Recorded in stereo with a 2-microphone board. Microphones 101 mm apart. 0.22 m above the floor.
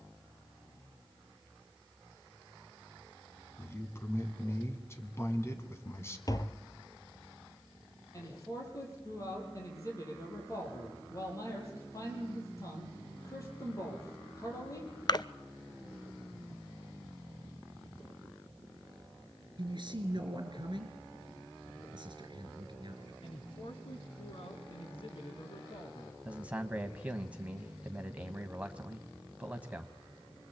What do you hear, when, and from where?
3.6 s a man speaking: 25° left (ahead or behind), 2.5 m
6.3 s tapping: 40° left (ahead or behind), 1.0 m
8.1 s a man speaking: 30° left (ahead or behind), 8 m
15.1 s a splash: 45° left (ahead or behind), 0.5 m
19.6 s a man speaking: 50° right (ahead or behind), 4.5 m
23.2 s a man speaking: 65° left (ahead or behind), 3 m
26.2 s a man speaking: 15° right (ahead or behind), 1.2 m